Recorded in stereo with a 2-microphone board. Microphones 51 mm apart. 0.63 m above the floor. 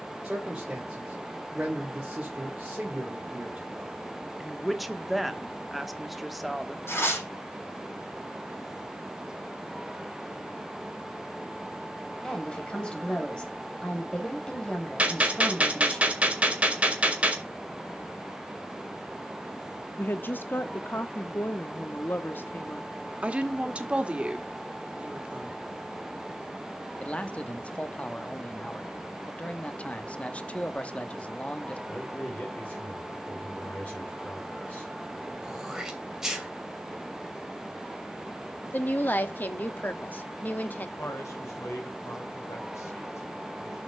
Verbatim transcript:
Circumstances rendered the sister singularly dear to God. And which of them? Asked Mistress Salvin. And if it comes to blows, I am bigger and younger and stronger than you. We had just got the coffee boiling when the lovers came up. I didn't want to bother you, he replied. It lasted in its full power only an hour, but during that time snatched two of our sledges a long distance. Let me get you through the horizon of progress. The new life gave new purpose, new intent. Harness was laid upon the back seat.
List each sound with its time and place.
0.2 s a man speaking: 20° right (ahead or behind), 3 m
4.4 s a woman speaking: centre (ahead or behind), 1.2 m
6.9 s tearing paper: 55° left (ahead or behind), 5 m
12.2 s a woman speaking: 20° left (ahead or behind), 4 m
15.0 s a gunshot: 25° right (ahead or behind), 2.5 m
20.0 s a woman speaking: 45° left (ahead or behind), 0.7 m
23.2 s a woman speaking: 25° right (ahead or behind), 1.4 m
27.0 s a man speaking: 25° left (ahead or behind), 0.7 m
31.9 s a man speaking: 30° left (ahead or behind), 2.5 m
35.4 s throat clearing: 10° right (ahead or behind), 2.5 m
38.6 s a woman speaking: 40° left (ahead or behind), 0.9 m
41.0 s a man speaking: 75° left (ahead or behind), 3.5 m